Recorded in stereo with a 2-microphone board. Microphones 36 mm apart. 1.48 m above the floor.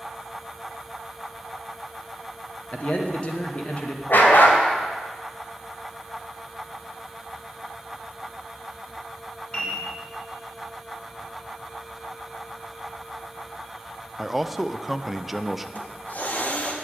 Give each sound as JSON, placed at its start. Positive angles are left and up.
{"t": 2.7, "sound": "a man speaking", "side_deg": 35, "distance_m": 1.3}
{"t": 4.1, "sound": "a dog barking", "side_deg": 60, "distance_m": 2.0}
{"t": 9.5, "sound": "a piano", "side_deg": 30, "distance_m": 4.0}
{"t": 14.2, "sound": "a man speaking", "side_deg": -5, "distance_m": 0.6}
{"t": 15.8, "sound": "a hiss", "side_deg": 50, "distance_m": 1.6}